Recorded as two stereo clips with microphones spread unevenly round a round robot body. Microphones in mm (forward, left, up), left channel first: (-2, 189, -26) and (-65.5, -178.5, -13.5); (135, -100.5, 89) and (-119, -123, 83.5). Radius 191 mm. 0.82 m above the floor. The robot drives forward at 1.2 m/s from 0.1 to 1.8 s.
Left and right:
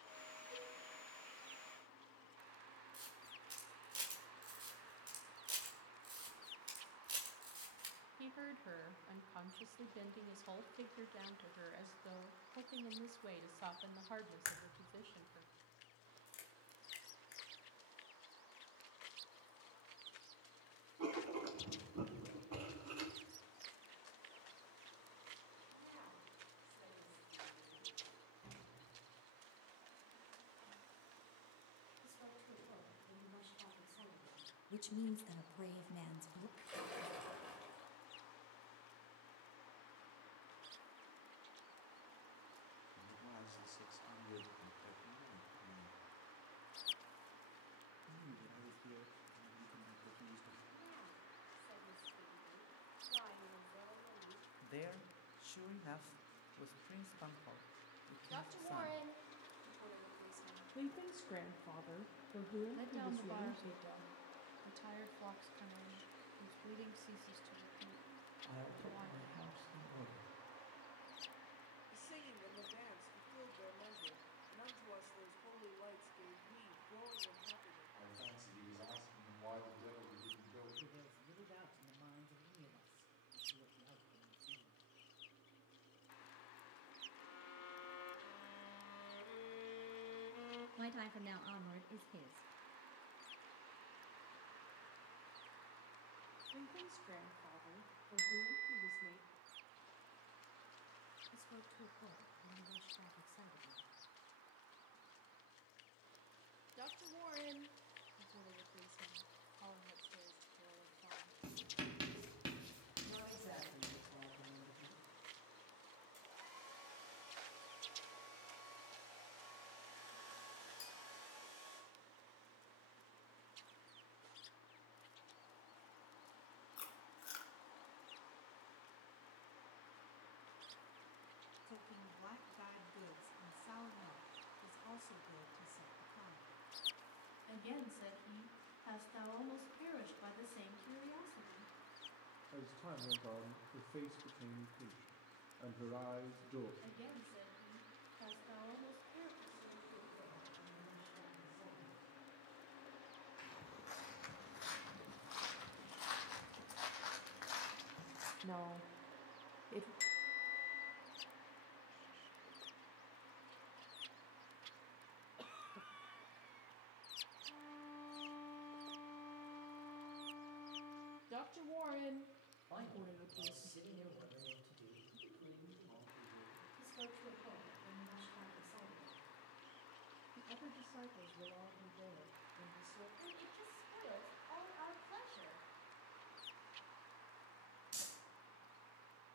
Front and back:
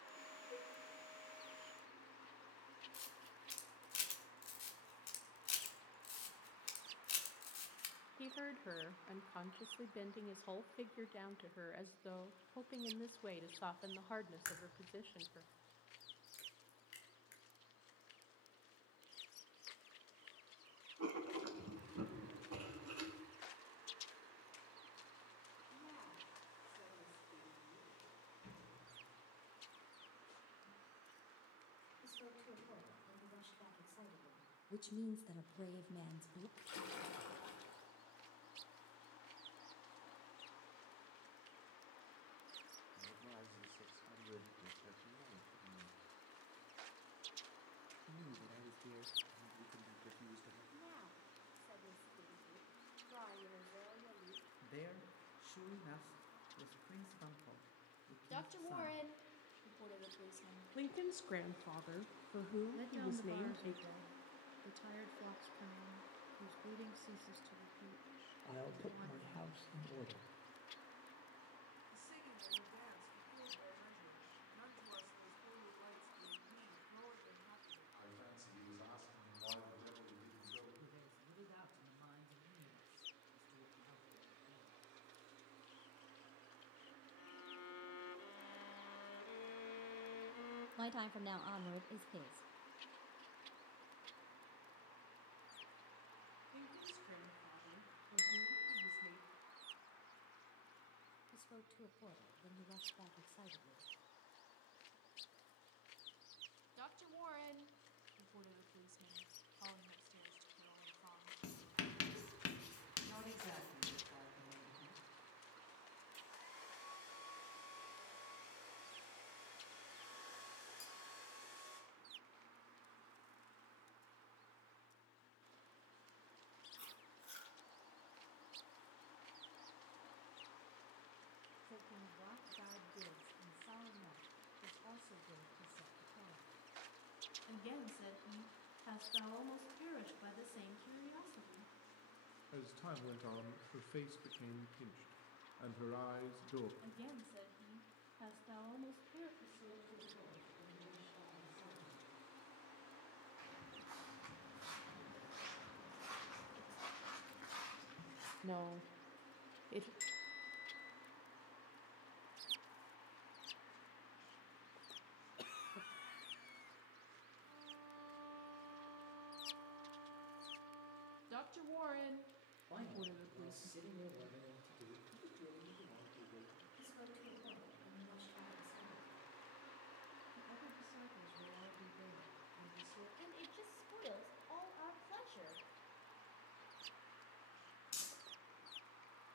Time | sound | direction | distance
0.5 | a cowbell | 30° right | 1.5 m
2.9 | a camera shutter | 20° right | 1.8 m
8.2 | a woman speaking | 80° right | 0.9 m
14.4 | a crack | 45° left | 1.3 m
21.0 | writing | 150° right | 1.7 m
25.7 | a woman speaking | 75° right | 7.5 m
28.0 | a rattle | 20° right | 6.5 m
32.0 | a woman speaking | 60° right | 4 m
34.7 | a woman speaking | 75° left | 0.8 m
36.6 | a splash | 10° right | 1.9 m
43.0 | a man speaking | 105° left | 1.0 m
48.1 | a man speaking | 140° right | 1.0 m
50.7 | a woman speaking | 100° right | 1.9 m
54.6 | a man speaking | 55° left | 0.7 m
58.3 | a woman speaking | 60° right | 1.3 m
60.8 | a woman speaking | 10° left | 0.6 m
62.7 | a woman speaking | 130° right | 1.0 m
68.5 | a man speaking | 65° right | 1.0 m
71.9 | a woman speaking | 155° left | 1.2 m
77.9 | a man speaking | 20° right | 6 m
80.8 | a man speaking | 170° right | 1.0 m
87.2 | a violin | 30° left | 0.7 m
90.8 | a woman speaking | 130° right | 0.5 m
96.5 | a woman speaking | straight behind | 1.9 m
98.2 | a bell | 60° right | 1.0 m
101.3 | a woman speaking | 65° left | 0.9 m
106.8 | a woman speaking | 170° right | 0.7 m
111.4 | writing | 20° right | 1.3 m
113.0 | a woman speaking | 85° right | 6.5 m
116.1 | a hair dryer | 20° right | 5.5 m
120.8 | a bell | 35° left | 2.5 m
126.8 | chewing | 80° left | 2.5 m
131.7 | a woman speaking | 120° left | 0.9 m
137.5 | a woman speaking | 35° left | 1.6 m
142.5 | a man speaking | 15° right | 0.9 m
146.8 | a woman speaking | 100° right | 1.5 m
149.4 | a woman speaking | 45° right | 9 m
153.4 | footsteps | 160° left | 1.8 m
158.4 | a woman speaking | straight behind | 0.6 m
160.0 | a bell | 55° left | 3.5 m
165.4 | a cough | 10° right | 0.7 m
167.5 | a violin | 165° left | 1.2 m
171.3 | a woman speaking | 170° right | 0.6 m
172.7 | a man speaking | 120° right | 2.5 m
175.1 | a man speaking | 60° right | 2.5 m
176.8 | a woman speaking | 25° right | 7 m
180.3 | a woman speaking | 175° right | 1.5 m
183.2 | a woman speaking | 60° right | 1.9 m
187.9 | crumpling | 35° right | 3.5 m